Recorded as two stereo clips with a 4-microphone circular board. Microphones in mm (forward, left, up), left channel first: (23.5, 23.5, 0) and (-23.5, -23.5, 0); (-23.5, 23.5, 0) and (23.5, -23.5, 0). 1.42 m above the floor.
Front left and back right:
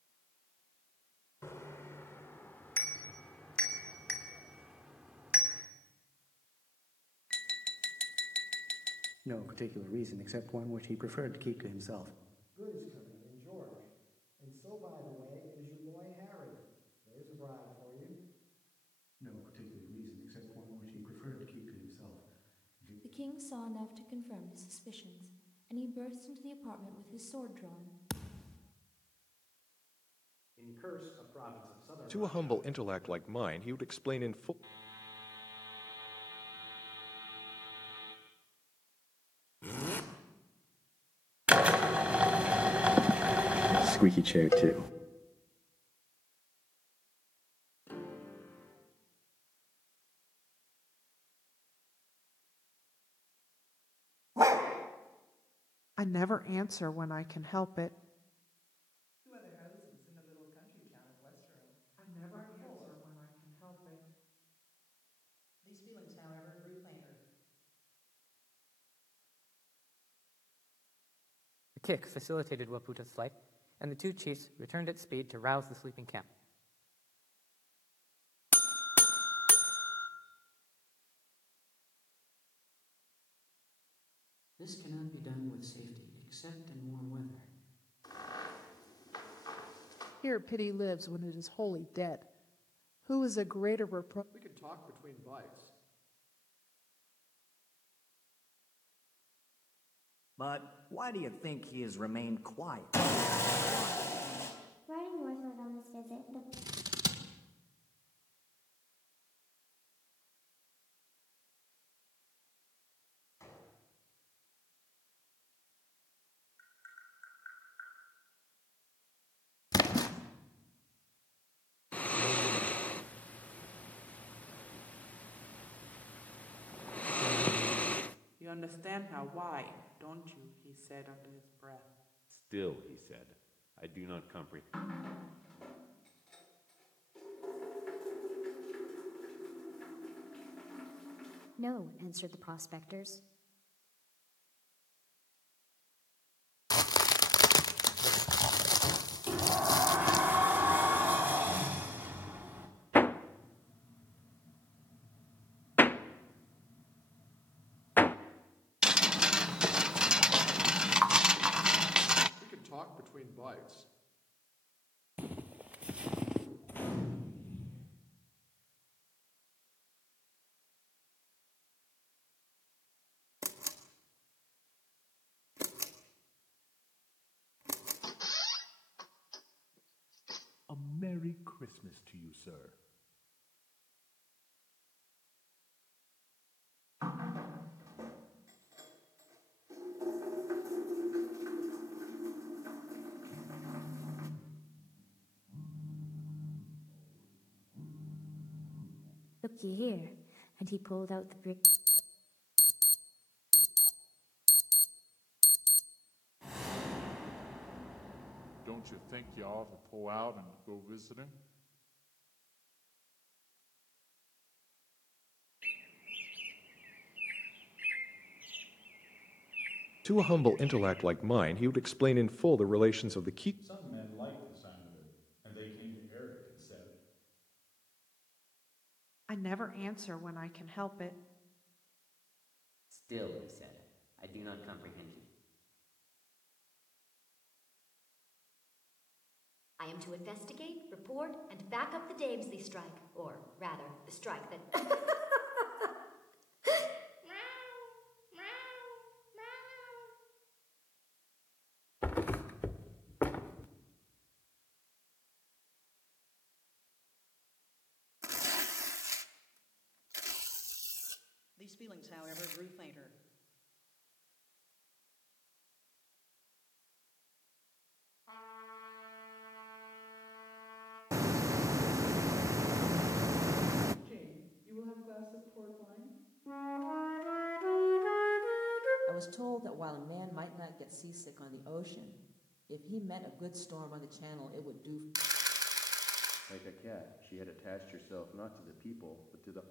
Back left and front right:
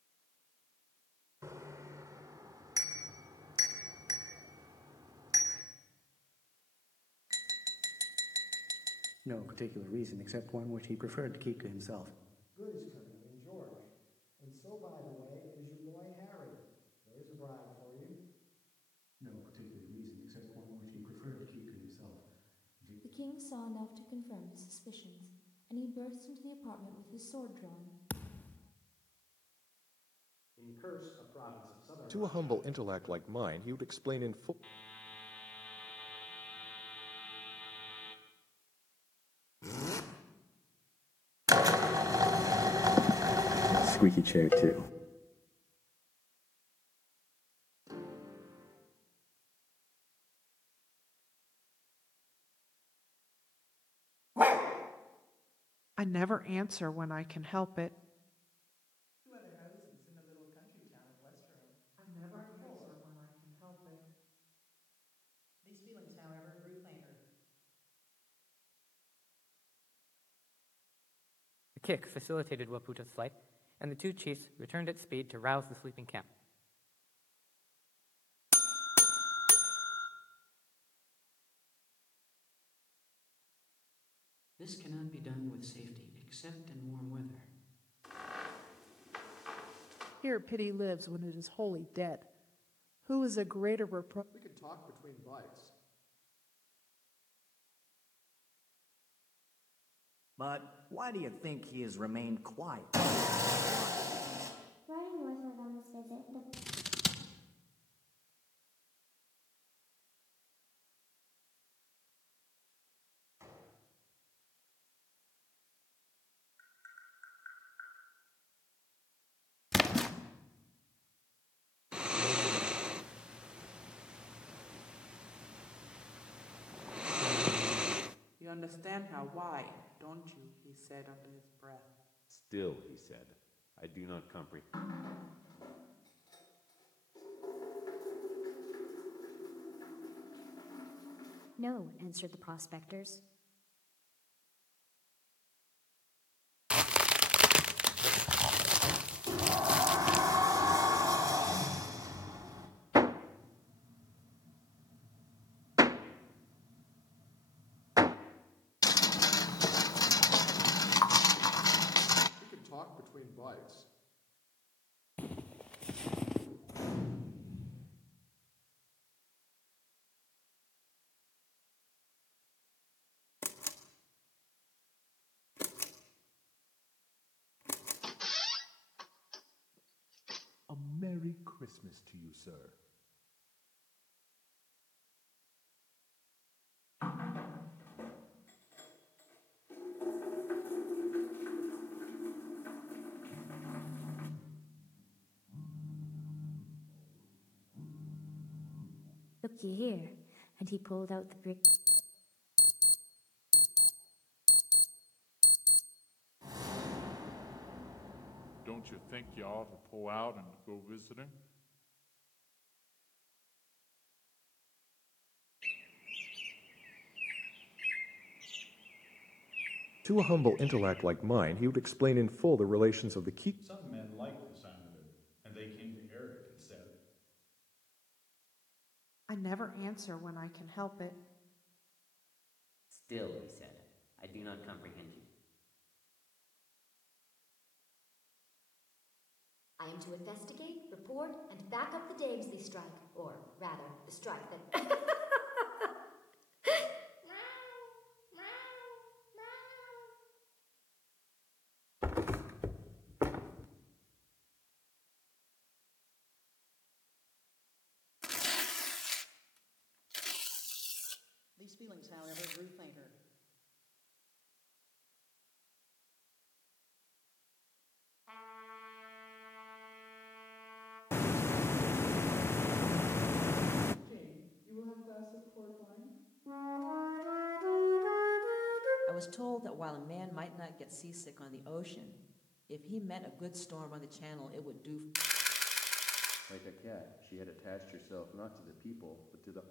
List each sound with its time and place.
1.4 s a bicycle bell: 5° right, 4 m; by 5.6 s 70° right, 3 m
7.3 s tapping: 30° right, 1.2 m
9.2 s a man speaking: 90° right, 2.0 m
12.6 s a man speaking: 170° left, 6.5 m
19.2 s a man speaking: 15° right, 10 m
23.0 s a woman speaking: 135° left, 3 m
28.1 s a thud: 120° left, 0.9 m
30.6 s a man speaking: 130° left, 5.5 m
32.1 s a man speaking: 35° right, 0.6 m
34.6 s a buzzer: 155° right, 3 m
39.6 s a zipper: 105° left, 2.5 m
41.5 s a drill: 65° right, 3.5 m
43.0 s a squeak: 145° left, 0.5 m
44.5 s a cowbell: 80° left, 2.5 m
47.9 s a piano: 15° right, 4 m
54.4 s a dog barking: 105° right, 3.5 m
56.0 s a woman speaking: 35° left, 0.5 m
59.2 s a woman speaking: 95° left, 9.5 m
62.0 s a woman speaking: 15° right, 6.5 m
65.6 s a man speaking: 10° left, 8 m
71.8 s a man speaking: 100° right, 0.6 m
78.5 s a buzzer: 95° left, 1.4 m
84.6 s a man speaking: 55° left, 5.5 m
88.0 s a crack: 40° left, 4 m
90.2 s a woman speaking: 5° left, 0.6 m
94.3 s a man speaking: 160° left, 3.5 m
100.4 s a man speaking: straight ahead, 1.1 m
102.9 s sawing: 5° right, 5 m
104.9 s a woman speaking: 50° right, 3.5 m
106.5 s scissors: 140° right, 2.0 m
113.4 s a gunshot: straight ahead, 7 m
116.6 s tapping: 90° left, 8 m
119.7 s a splash: 50° left, 1.9 m
121.9 s snoring: 15° left, 0.5 m
128.4 s a woman speaking: 85° right, 3 m
132.3 s a man speaking: 165° left, 1.2 m
134.7 s a running tap: 125° left, 3.5 m
141.6 s a woman speaking: 95° right, 1.1 m
146.7 s a crack: 30° left, 0.5 m
149.3 s a sliding door: 75° right, 3.5 m
152.9 s hammering: 15° right, 0.6 m
158.8 s dripping: 145° left, 0.5 m
162.4 s a man speaking: 145° left, 3.5 m
165.2 s footsteps: 175° right, 1.7 m; by 166.5 s 155° right, 1.4 m
166.6 s a gunshot: 105° left, 6 m
173.4 s a camera shutter: 175° right, 1.7 m
178.0 s a squeak: 50° left, 1.1 m
180.7 s a man speaking: 15° right, 1.0 m
187.0 s a running tap: 170° right, 2 m
193.3 s a phone buzzing: 125° right, 3 m
199.4 s a woman speaking: 90° left, 1.2 m
201.6 s an alarm: 135° left, 0.7 m
206.4 s a whoosh: 50° right, 5.5 m
208.7 s a man speaking: 165° right, 1.3 m
215.6 s a bird: 155° right, 0.6 m
220.1 s a man speaking: 40° right, 0.5 m
223.6 s a man speaking: 40° left, 9 m
229.3 s a woman speaking: 120° left, 1.8 m
232.9 s a man speaking: 175° right, 3 m
239.8 s a woman speaking: 120° left, 4.5 m
244.7 s a giggle: 115° right, 2.5 m
247.2 s a cat meowing: 145° left, 4 m
252.0 s a thud: 10° right, 1.5 m
258.2 s tearing paper: 140° right, 1.3 m
261.6 s a man speaking: 40° right, 3.5 m
268.3 s a trumpet: 35° left, 6 m
271.1 s a hiss: 170° right, 0.6 m
274.1 s a woman speaking: 150° left, 7 m
276.5 s a flute: 25° right, 4.5 m
279.1 s a woman speaking: 135° right, 2.5 m
285.1 s a camera shutter: 135° right, 4 m
286.5 s a man speaking: 95° left, 2 m